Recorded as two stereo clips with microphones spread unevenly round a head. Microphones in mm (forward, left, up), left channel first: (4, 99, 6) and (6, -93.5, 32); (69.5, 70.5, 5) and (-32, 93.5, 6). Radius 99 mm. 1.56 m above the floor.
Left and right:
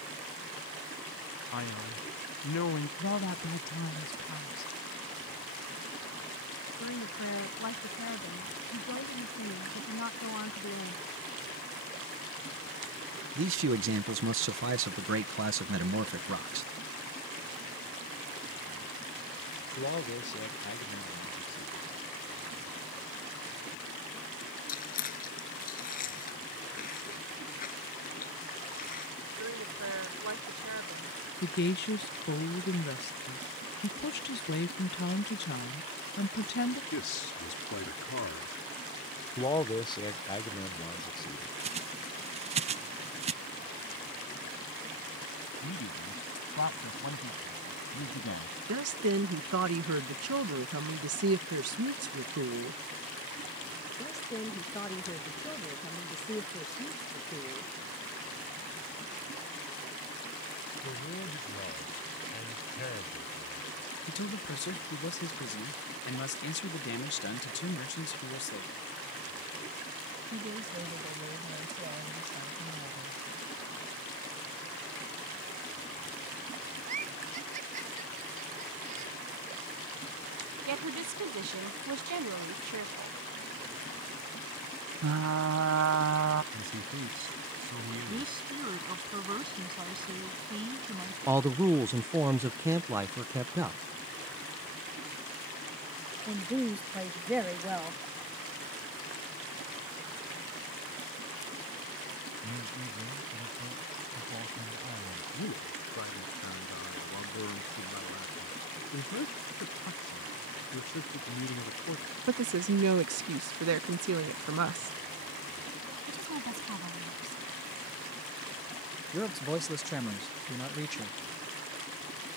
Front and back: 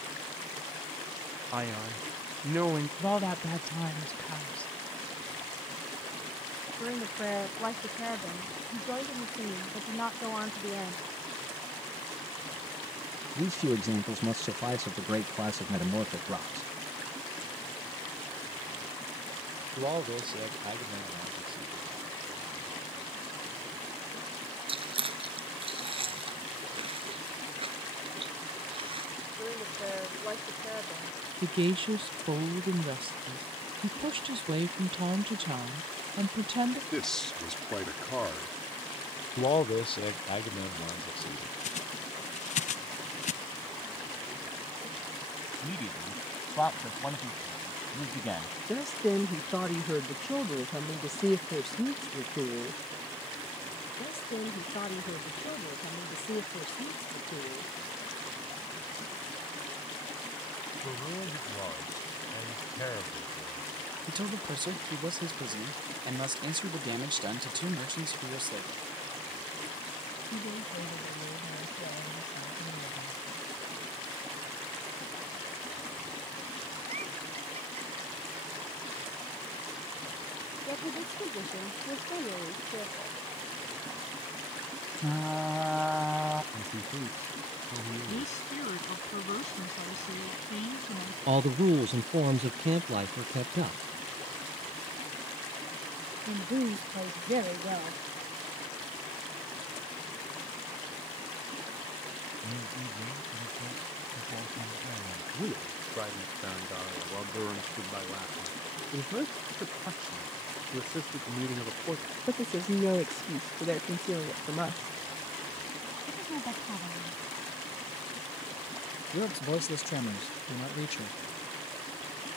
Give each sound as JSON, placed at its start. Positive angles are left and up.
{"t": 1.5, "sound": "a man speaking", "azimuth_deg": 95}
{"t": 3.0, "sound": "a woman speaking", "azimuth_deg": 65}
{"t": 6.8, "sound": "a woman speaking", "azimuth_deg": 70}
{"t": 13.3, "sound": "a man speaking", "azimuth_deg": -115}
{"t": 19.8, "sound": "a man speaking", "azimuth_deg": 125}
{"t": 24.7, "sound": "chewing", "azimuth_deg": 140}
{"t": 29.4, "sound": "a woman speaking", "azimuth_deg": -105}
{"t": 31.4, "sound": "a woman speaking", "azimuth_deg": 130}
{"t": 36.9, "sound": "a man speaking", "azimuth_deg": 70}
{"t": 39.4, "sound": "a man speaking", "azimuth_deg": 20}
{"t": 41.6, "sound": "a bird", "azimuth_deg": -30}
{"t": 45.6, "sound": "a man speaking", "azimuth_deg": 65}
{"t": 48.7, "sound": "a woman speaking", "azimuth_deg": -100}
{"t": 54.0, "sound": "a woman speaking", "azimuth_deg": 15}
{"t": 60.8, "sound": "a man speaking", "azimuth_deg": 45}
{"t": 64.1, "sound": "a man speaking", "azimuth_deg": 125}
{"t": 70.3, "sound": "a woman speaking", "azimuth_deg": -35}
{"t": 76.9, "sound": "a giggle", "azimuth_deg": -140}
{"t": 80.7, "sound": "a woman speaking", "azimuth_deg": -85}
{"t": 85.0, "sound": "frying", "azimuth_deg": -105}
{"t": 86.5, "sound": "a man speaking", "azimuth_deg": -115}
{"t": 88.1, "sound": "a woman speaking", "azimuth_deg": -25}
{"t": 91.3, "sound": "a man speaking", "azimuth_deg": -165}
{"t": 96.3, "sound": "a woman speaking", "azimuth_deg": -170}
{"t": 102.4, "sound": "a man speaking", "azimuth_deg": -145}
{"t": 105.3, "sound": "a man speaking", "azimuth_deg": 85}
{"t": 112.3, "sound": "a woman speaking", "azimuth_deg": -100}
{"t": 116.1, "sound": "a woman speaking", "azimuth_deg": -95}
{"t": 119.1, "sound": "a man speaking", "azimuth_deg": -5}